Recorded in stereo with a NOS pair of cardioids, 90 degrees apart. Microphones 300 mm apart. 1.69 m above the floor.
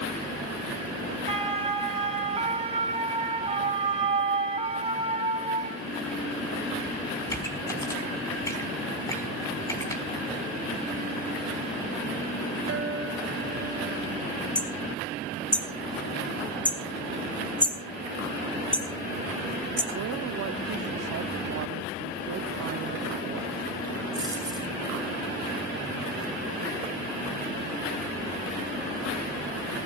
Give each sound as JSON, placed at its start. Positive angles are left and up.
{"t": 1.3, "sound": "a siren", "azimuth_deg": -20, "distance_m": 3.5}
{"t": 7.3, "sound": "a pop", "azimuth_deg": 10, "distance_m": 5.0}
{"t": 12.7, "sound": "a guitar", "azimuth_deg": -50, "distance_m": 4.0}
{"t": 14.6, "sound": "hammering", "azimuth_deg": 5, "distance_m": 3.0}
{"t": 19.9, "sound": "a woman speaking", "azimuth_deg": -55, "distance_m": 0.7}
{"t": 24.1, "sound": "a dropped coin", "azimuth_deg": -10, "distance_m": 7.0}